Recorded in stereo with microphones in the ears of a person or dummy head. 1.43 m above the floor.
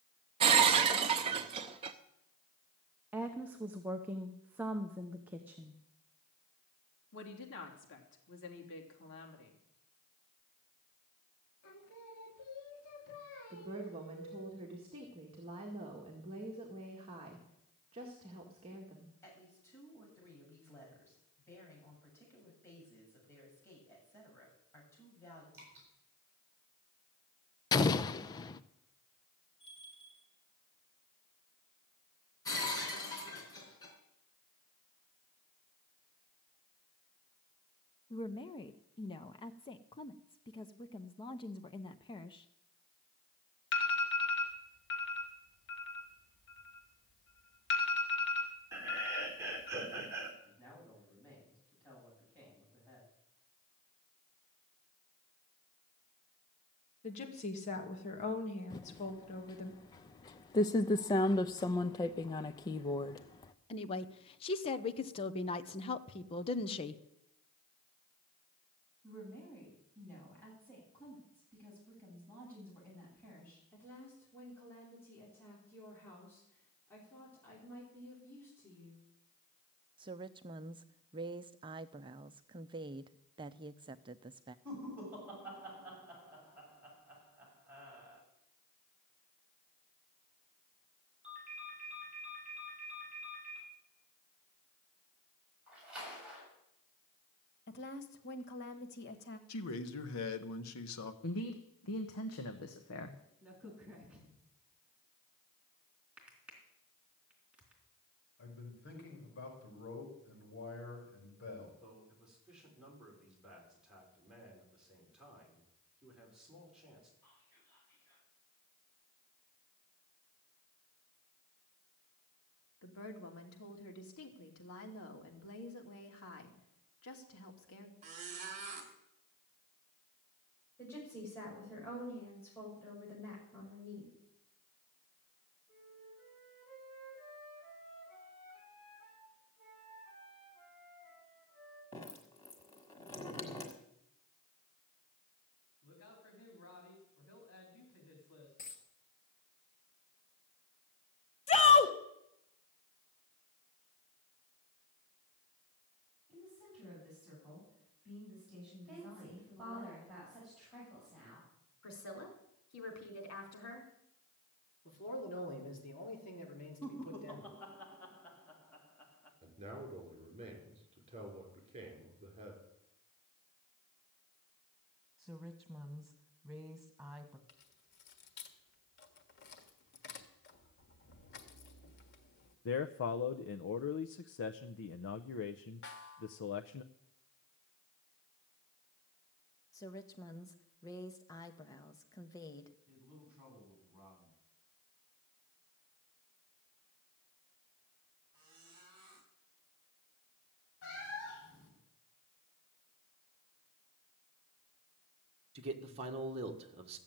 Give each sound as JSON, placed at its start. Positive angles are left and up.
{"t": 0.4, "sound": "breaking glass", "side_deg": -30, "distance_m": 0.8}
{"t": 3.1, "sound": "a woman speaking", "side_deg": -10, "distance_m": 0.9}
{"t": 7.1, "sound": "a woman speaking", "side_deg": 65, "distance_m": 3.0}
{"t": 11.6, "sound": "singing", "side_deg": 70, "distance_m": 3.0}
{"t": 13.5, "sound": "a woman speaking", "side_deg": -30, "distance_m": 1.9}
{"t": 19.2, "sound": "a woman speaking", "side_deg": 15, "distance_m": 7.0}
{"t": 25.5, "sound": "dripping", "side_deg": -15, "distance_m": 7.5}
{"t": 27.7, "sound": "an explosion", "side_deg": 20, "distance_m": 0.5}
{"t": 29.6, "sound": "a bell", "side_deg": 30, "distance_m": 7.0}
{"t": 32.5, "sound": "breaking glass", "side_deg": 20, "distance_m": 3.5}
{"t": 38.1, "sound": "a woman speaking", "side_deg": 20, "distance_m": 0.6}
{"t": 43.7, "sound": "an alarm", "side_deg": 60, "distance_m": 3.0}
{"t": 48.7, "sound": "laughter", "side_deg": -15, "distance_m": 4.0}
{"t": 50.4, "sound": "a man speaking", "side_deg": 10, "distance_m": 9.5}
{"t": 57.0, "sound": "a woman speaking", "side_deg": 40, "distance_m": 2.5}
{"t": 58.7, "sound": "typing on a keyboard", "side_deg": 20, "distance_m": 0.6}
{"t": 63.7, "sound": "a woman speaking", "side_deg": 30, "distance_m": 0.9}
{"t": 69.0, "sound": "a woman speaking", "side_deg": 10, "distance_m": 9.0}
{"t": 73.7, "sound": "a woman speaking", "side_deg": 15, "distance_m": 4.5}
{"t": 80.0, "sound": "a woman speaking", "side_deg": -25, "distance_m": 0.5}
{"t": 84.7, "sound": "laughter", "side_deg": -10, "distance_m": 6.5}
{"t": 91.2, "sound": "a ringtone", "side_deg": -5, "distance_m": 8.0}
{"t": 95.7, "sound": "a splash", "side_deg": -5, "distance_m": 8.5}
{"t": 97.7, "sound": "a woman speaking", "side_deg": 50, "distance_m": 1.4}
{"t": 99.5, "sound": "a man speaking", "side_deg": 80, "distance_m": 1.3}
{"t": 101.2, "sound": "a man speaking", "side_deg": 75, "distance_m": 1.2}
{"t": 103.4, "sound": "a crack", "side_deg": -5, "distance_m": 3.5}
{"t": 108.4, "sound": "a man speaking", "side_deg": 55, "distance_m": 5.0}
{"t": 111.8, "sound": "a man speaking", "side_deg": -5, "distance_m": 5.5}
{"t": 117.2, "sound": "whispering", "side_deg": 15, "distance_m": 9.5}
{"t": 122.8, "sound": "a woman speaking", "side_deg": 75, "distance_m": 2.5}
{"t": 128.0, "sound": "a squeak", "side_deg": -40, "distance_m": 2.5}
{"t": 130.8, "sound": "a woman speaking", "side_deg": 15, "distance_m": 6.0}
{"t": 135.7, "sound": "a flute", "side_deg": 0, "distance_m": 9.0}
{"t": 141.9, "sound": "dripping", "side_deg": 15, "distance_m": 1.5}
{"t": 145.8, "sound": "a man speaking", "side_deg": 80, "distance_m": 3.5}
{"t": 148.6, "sound": "a dropped coin", "side_deg": 40, "distance_m": 1.8}
{"t": 151.5, "sound": "a shout", "side_deg": 25, "distance_m": 1.3}
{"t": 156.3, "sound": "a woman speaking", "side_deg": -5, "distance_m": 9.5}
{"t": 158.9, "sound": "a woman speaking", "side_deg": 0, "distance_m": 6.5}
{"t": 161.8, "sound": "a woman speaking", "side_deg": 80, "distance_m": 4.5}
{"t": 164.8, "sound": "a man speaking", "side_deg": 45, "distance_m": 4.5}
{"t": 166.8, "sound": "laughter", "side_deg": 10, "distance_m": 3.0}
{"t": 169.4, "sound": "a man speaking", "side_deg": -30, "distance_m": 5.0}
{"t": 175.2, "sound": "a woman speaking", "side_deg": -5, "distance_m": 1.5}
{"t": 177.5, "sound": "keys jangling", "side_deg": 55, "distance_m": 1.5}
{"t": 182.7, "sound": "a man speaking", "side_deg": 60, "distance_m": 0.6}
{"t": 185.8, "sound": "a snare drum", "side_deg": 60, "distance_m": 2.5}
{"t": 189.7, "sound": "a woman speaking", "side_deg": 15, "distance_m": 1.2}
{"t": 192.9, "sound": "a man speaking", "side_deg": -5, "distance_m": 10.0}
{"t": 198.3, "sound": "a squeak", "side_deg": -25, "distance_m": 5.0}
{"t": 200.8, "sound": "a cat meowing", "side_deg": 65, "distance_m": 4.0}
{"t": 205.6, "sound": "a man speaking", "side_deg": -35, "distance_m": 1.7}